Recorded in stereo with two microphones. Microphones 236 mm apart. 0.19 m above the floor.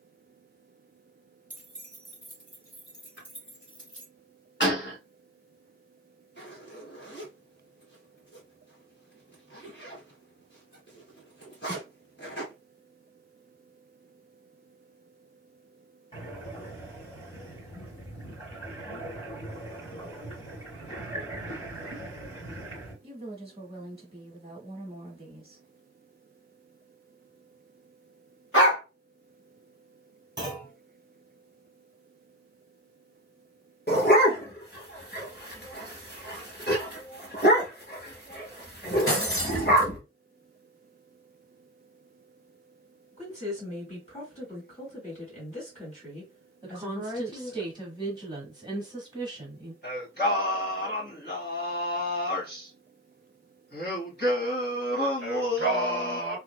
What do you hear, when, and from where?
1.5 s keys jangling: 5° right (ahead or behind), 0.9 m; by 4.1 s 65° left (ahead or behind), 1.7 m
3.2 s a splash: 40° left (ahead or behind), 2 m
4.6 s a gunshot: 50° left (ahead or behind), 0.9 m
6.4 s a zipper: 50° left (ahead or behind), 1.7 m
11.7 s a snare drum: 35° left (ahead or behind), 1.8 m
16.1 s breathing: 25° left (ahead or behind), 1.5 m
23.0 s a woman speaking: 25° right (ahead or behind), 1.0 m
28.5 s a dog barking: 55° left (ahead or behind), 1.5 m
30.4 s a clunk: 20° right (ahead or behind), 1.2 m
33.9 s a dog barking: 45° left (ahead or behind), 1.2 m
39.0 s breaking glass: 70° left (ahead or behind), 1.8 m
43.2 s a woman speaking: 30° left (ahead or behind), 1.6 m
46.6 s a woman speaking: 20° right (ahead or behind), 1.1 m
49.8 s singing: 45° left (ahead or behind), 1.7 m
55.2 s singing: 45° left (ahead or behind), 2.0 m